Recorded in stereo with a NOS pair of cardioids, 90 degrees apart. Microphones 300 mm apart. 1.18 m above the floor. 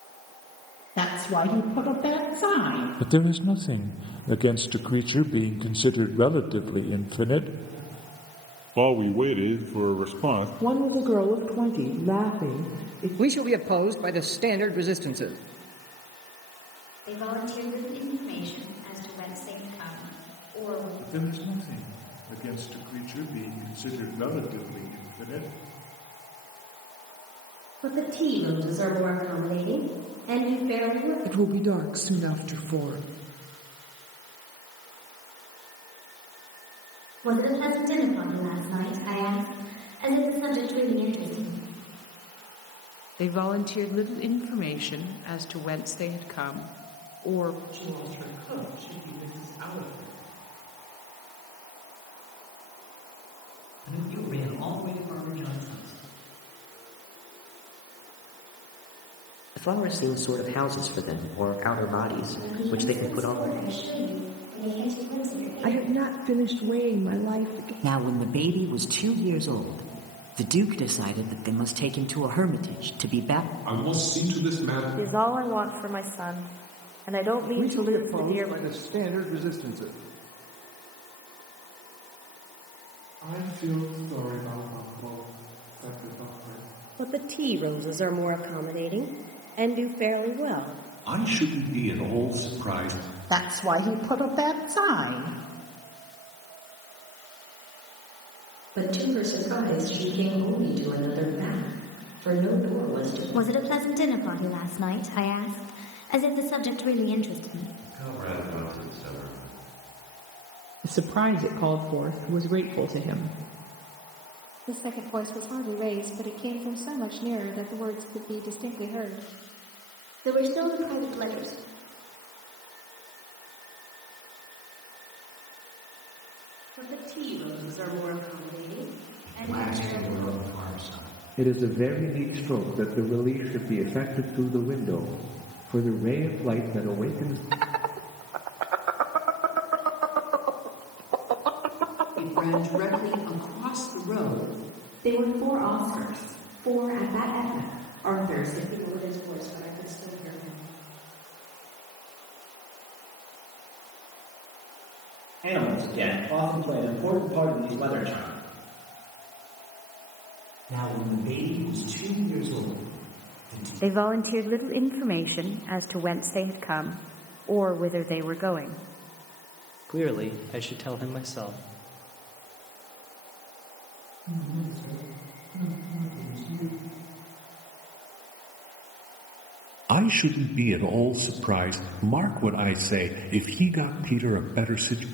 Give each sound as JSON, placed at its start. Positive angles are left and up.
{"t": 1.0, "sound": "a woman speaking", "azimuth_deg": 30, "distance_m": 1.5}
{"t": 3.0, "sound": "a man speaking", "azimuth_deg": 15, "distance_m": 0.5}
{"t": 8.8, "sound": "a man speaking", "azimuth_deg": -25, "distance_m": 0.5}
{"t": 10.6, "sound": "a woman speaking", "azimuth_deg": -10, "distance_m": 1.1}
{"t": 13.2, "sound": "a man speaking", "azimuth_deg": -35, "distance_m": 0.5}
{"t": 17.1, "sound": "a woman speaking", "azimuth_deg": 70, "distance_m": 3.5}
{"t": 21.0, "sound": "a man speaking", "azimuth_deg": 55, "distance_m": 2.0}
{"t": 27.8, "sound": "a woman speaking", "azimuth_deg": -60, "distance_m": 2.0}
{"t": 31.2, "sound": "a woman speaking", "azimuth_deg": -55, "distance_m": 0.9}
{"t": 37.2, "sound": "a woman speaking", "azimuth_deg": -70, "distance_m": 4.0}
{"t": 43.2, "sound": "a woman speaking", "azimuth_deg": 60, "distance_m": 0.8}
{"t": 47.6, "sound": "a woman speaking", "azimuth_deg": -65, "distance_m": 5.5}
{"t": 53.8, "sound": "a man speaking", "azimuth_deg": 70, "distance_m": 3.5}
{"t": 59.6, "sound": "a man speaking", "azimuth_deg": 60, "distance_m": 1.3}
{"t": 62.4, "sound": "a woman speaking", "azimuth_deg": -70, "distance_m": 5.5}
{"t": 65.6, "sound": "a woman speaking", "azimuth_deg": -40, "distance_m": 0.6}
{"t": 67.8, "sound": "a man speaking", "azimuth_deg": -60, "distance_m": 0.7}
{"t": 73.7, "sound": "a man speaking", "azimuth_deg": -70, "distance_m": 2.5}
{"t": 75.0, "sound": "a woman speaking", "azimuth_deg": -5, "distance_m": 1.1}
{"t": 77.6, "sound": "a man speaking", "azimuth_deg": -50, "distance_m": 0.9}
{"t": 83.2, "sound": "a man speaking", "azimuth_deg": -50, "distance_m": 2.5}
{"t": 87.0, "sound": "a woman speaking", "azimuth_deg": -25, "distance_m": 0.9}
{"t": 91.1, "sound": "a man speaking", "azimuth_deg": -25, "distance_m": 2.0}
{"t": 93.3, "sound": "a woman speaking", "azimuth_deg": -15, "distance_m": 1.2}
{"t": 98.8, "sound": "a woman speaking", "azimuth_deg": -70, "distance_m": 4.0}
{"t": 103.3, "sound": "a woman speaking", "azimuth_deg": 65, "distance_m": 1.0}
{"t": 107.8, "sound": "a man speaking", "azimuth_deg": -65, "distance_m": 6.0}
{"t": 110.8, "sound": "a woman speaking", "azimuth_deg": -50, "distance_m": 0.6}
{"t": 114.7, "sound": "a woman speaking", "azimuth_deg": -15, "distance_m": 1.7}
{"t": 120.2, "sound": "a woman speaking", "azimuth_deg": -55, "distance_m": 2.5}
{"t": 126.8, "sound": "a woman speaking", "azimuth_deg": -60, "distance_m": 3.5}
{"t": 129.3, "sound": "a man speaking", "azimuth_deg": -50, "distance_m": 4.0}
{"t": 131.4, "sound": "a man speaking", "azimuth_deg": -5, "distance_m": 1.4}
{"t": 137.5, "sound": "laughter", "azimuth_deg": -60, "distance_m": 0.7}
{"t": 142.2, "sound": "a woman speaking", "azimuth_deg": 65, "distance_m": 3.5}
{"t": 145.0, "sound": "a woman speaking", "azimuth_deg": -50, "distance_m": 3.5}
{"t": 148.7, "sound": "a woman speaking", "azimuth_deg": -55, "distance_m": 3.5}
{"t": 155.4, "sound": "a man speaking", "azimuth_deg": -50, "distance_m": 2.5}
{"t": 160.7, "sound": "a man speaking", "azimuth_deg": -65, "distance_m": 5.0}
{"t": 163.8, "sound": "a woman speaking", "azimuth_deg": -5, "distance_m": 0.7}
{"t": 169.9, "sound": "a man speaking", "azimuth_deg": 0, "distance_m": 1.3}
{"t": 174.3, "sound": "a man speaking", "azimuth_deg": -65, "distance_m": 5.5}
{"t": 179.9, "sound": "a man speaking", "azimuth_deg": -25, "distance_m": 0.7}